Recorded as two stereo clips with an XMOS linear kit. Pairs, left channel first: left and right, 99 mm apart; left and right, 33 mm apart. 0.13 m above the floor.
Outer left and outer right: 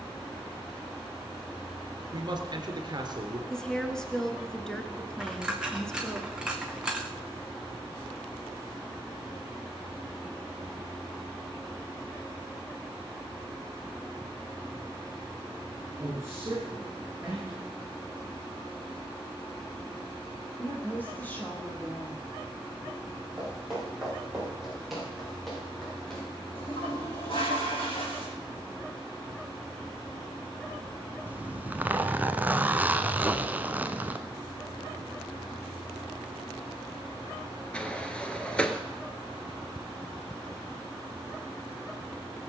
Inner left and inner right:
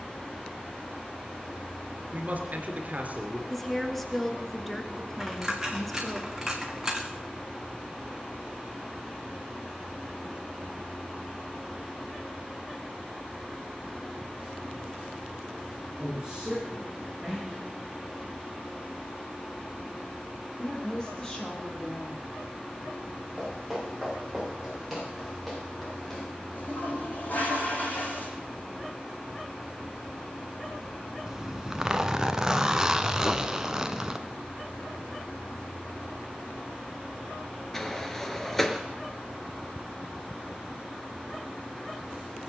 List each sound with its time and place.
2.1 s a man speaking: 45° right (ahead or behind), 2 m
3.5 s a woman speaking: 5° left (ahead or behind), 2.0 m
5.2 s a dropped coin: 10° right (ahead or behind), 1.9 m
16.0 s a woman speaking: 25° right (ahead or behind), 8.5 m
20.6 s a woman speaking: 20° left (ahead or behind), 4.5 m
23.4 s footsteps: 5° right (ahead or behind), 9.5 m; by 26.3 s 5° left (ahead or behind), 7 m
26.6 s a toilet flushing: 65° left (ahead or behind), 6 m
31.3 s a zipper: 15° right (ahead or behind), 0.9 m
37.7 s a sliding door: 10° left (ahead or behind), 1.7 m